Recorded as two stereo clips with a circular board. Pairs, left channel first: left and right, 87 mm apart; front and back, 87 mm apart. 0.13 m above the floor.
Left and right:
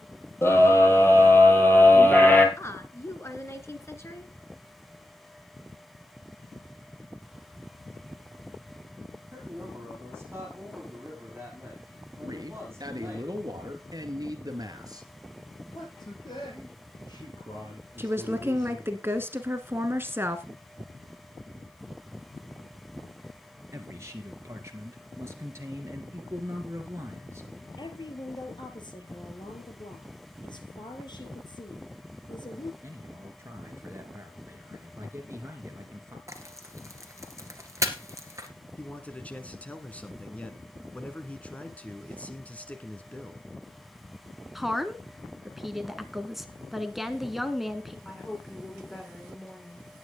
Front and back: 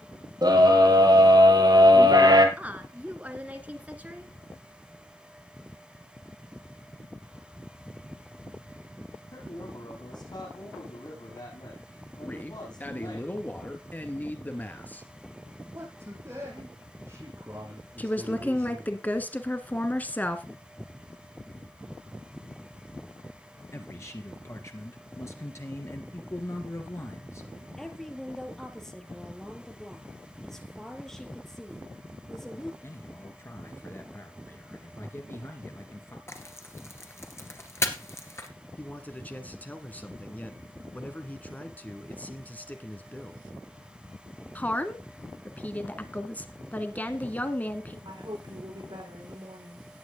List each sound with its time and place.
0.4 s a scream: 145° left, 5.5 m; by 2.5 s 155° left, 4 m
2.6 s a woman speaking: 120° left, 2 m
9.3 s a man speaking: 30° right, 7.5 m
12.2 s a man speaking: 65° right, 2 m
15.7 s a man speaking: 120° left, 7 m
18.0 s a woman speaking: 55° right, 1.3 m
23.7 s a man speaking: 45° right, 2.5 m
27.8 s a woman speaking: 85° left, 2.5 m
32.8 s a man speaking: 50° right, 2.5 m
36.3 s frying: 50° right, 1.9 m
38.8 s a man speaking: 45° left, 1.5 m
44.5 s a woman speaking: 5° right, 1.0 m
48.0 s a woman speaking: 165° left, 6.5 m